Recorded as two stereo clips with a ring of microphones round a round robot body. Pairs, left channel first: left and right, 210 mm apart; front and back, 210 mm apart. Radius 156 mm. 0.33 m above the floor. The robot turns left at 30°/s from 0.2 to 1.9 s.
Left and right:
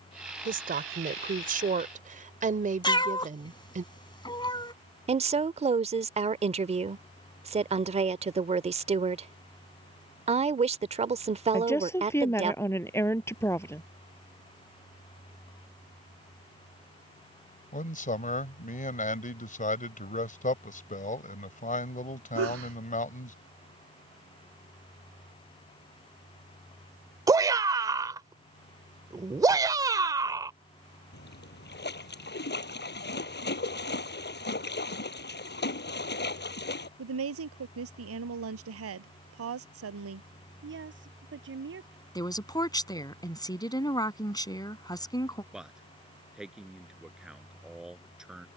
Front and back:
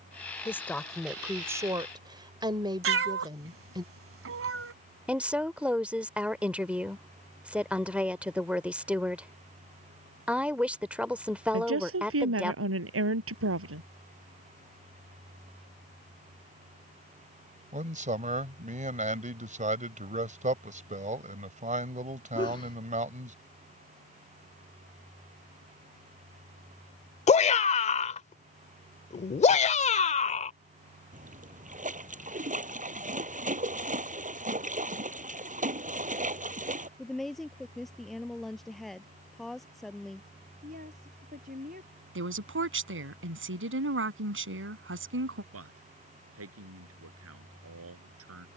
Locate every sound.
0.5 s a woman speaking: 75° right; by 3.8 s 115° right
2.8 s a cat meowing: 160° left
5.1 s a woman speaking: 100° right
11.5 s a woman speaking: 170° left
17.7 s a man speaking: 135° left
22.4 s a sneeze: 75° right
27.3 s a shout: 25° right
31.1 s a splash: 125° left
37.0 s a woman speaking: 90° right
40.6 s a woman speaking: 115° right
42.1 s a woman speaking: 160° left
45.5 s a man speaking: 175° right